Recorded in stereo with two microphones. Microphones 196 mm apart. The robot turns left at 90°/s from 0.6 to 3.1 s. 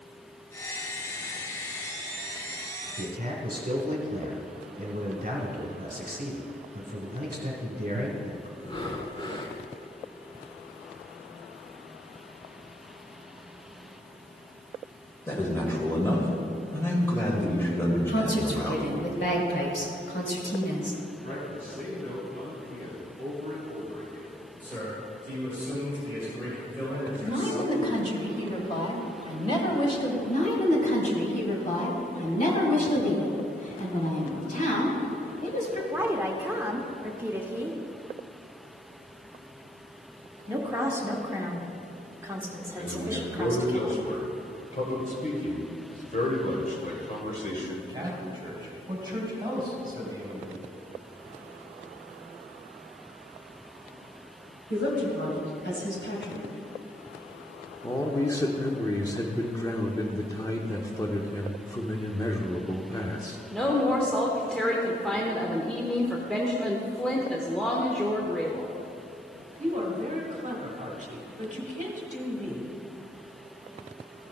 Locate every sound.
3.0 s a man speaking: 50° right (ahead or behind), 1.4 m; by 8.5 s 45° right (ahead or behind), 1.4 m
8.6 s breathing: 25° left (ahead or behind), 1.0 m
15.3 s a man speaking: 10° left (ahead or behind), 2 m
18.1 s a woman speaking: 65° left (ahead or behind), 2 m
21.2 s a man speaking: 45° left (ahead or behind), 2.5 m
24.6 s a man speaking: 10° left (ahead or behind), 2.5 m
27.2 s a woman speaking: 25° left (ahead or behind), 1.9 m
30.2 s a woman speaking: 40° left (ahead or behind), 2.5 m
35.9 s a woman speaking: 10° right (ahead or behind), 0.9 m
40.5 s a woman speaking: 15° right (ahead or behind), 1.2 m
42.8 s a man speaking: 40° left (ahead or behind), 2.5 m
47.9 s a man speaking: 20° right (ahead or behind), 3 m
54.7 s a woman speaking: 60° left (ahead or behind), 3 m
57.8 s a man speaking: 15° left (ahead or behind), 0.7 m
63.5 s a woman speaking: 5° left (ahead or behind), 0.9 m
69.6 s a woman speaking: 35° right (ahead or behind), 1.5 m